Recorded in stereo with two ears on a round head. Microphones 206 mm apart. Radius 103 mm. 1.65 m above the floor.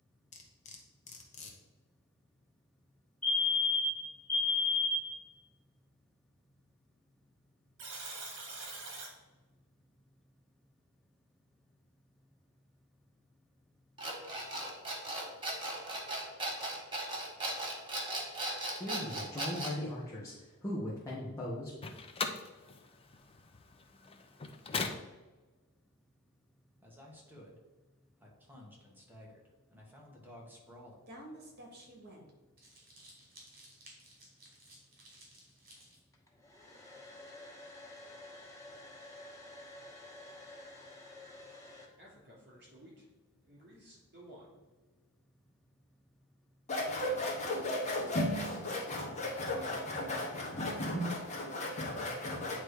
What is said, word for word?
Strong-hearted archers, who with bent bows As I stood, I plunged and staggered, and I found the dog sprawling. Down the steps she went. Africa furnished the wheat, and Greece the wine.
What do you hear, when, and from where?
0.3 s cutlery clinking: 30° left (ahead or behind), 1.1 m
3.2 s a fire alarm: 5° left (ahead or behind), 1.5 m
7.8 s a buzzer: 55° right (ahead or behind), 1.7 m
14.0 s an alarm clock: 20° right (ahead or behind), 1.4 m
18.8 s a man speaking: 15° left (ahead or behind), 1.3 m
21.8 s a door slam: 25° left (ahead or behind), 0.5 m
26.8 s a man speaking: 10° right (ahead or behind), 1.6 m
31.1 s a woman speaking: 45° right (ahead or behind), 2 m
32.6 s crumpling: 45° right (ahead or behind), 2.5 m
36.1 s a hair dryer: 15° left (ahead or behind), 1.1 m
42.0 s a man speaking: 50° right (ahead or behind), 3.5 m
46.7 s scissors: 30° left (ahead or behind), 1.5 m